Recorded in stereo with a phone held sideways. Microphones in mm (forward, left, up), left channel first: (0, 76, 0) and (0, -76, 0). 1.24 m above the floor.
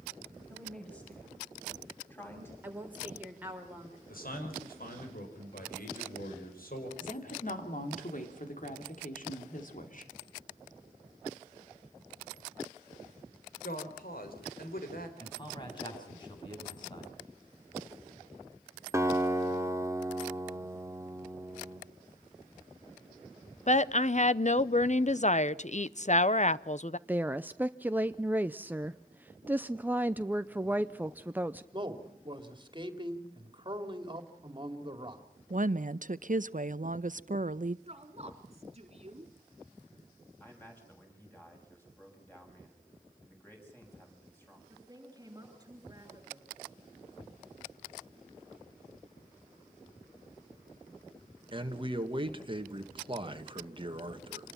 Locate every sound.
0.5 s a woman speaking: 5° left (ahead or behind), 7.5 m; by 2.5 s 15° left (ahead or behind), 9 m
2.6 s a woman speaking: 10° right (ahead or behind), 4 m
4.1 s a man speaking: 75° left (ahead or behind), 5.5 m
7.0 s a woman speaking: 60° left (ahead or behind), 3 m
13.6 s a woman speaking: 80° left, 4 m
15.2 s a man speaking: 30° left (ahead or behind), 7.5 m
18.9 s a guitar: 20° right (ahead or behind), 1.3 m
23.7 s a woman speaking: 50° left (ahead or behind), 0.6 m
27.1 s a woman speaking: 10° right (ahead or behind), 0.5 m
31.7 s a man speaking: 30° right (ahead or behind), 2.5 m
35.5 s a woman speaking: 60° right (ahead or behind), 0.7 m
37.9 s a woman speaking: 45° right (ahead or behind), 3.5 m
40.4 s a man speaking: 15° left (ahead or behind), 7.5 m
44.7 s a woman speaking: 25° right (ahead or behind), 7.5 m
51.5 s a man speaking: 35° right (ahead or behind), 1.6 m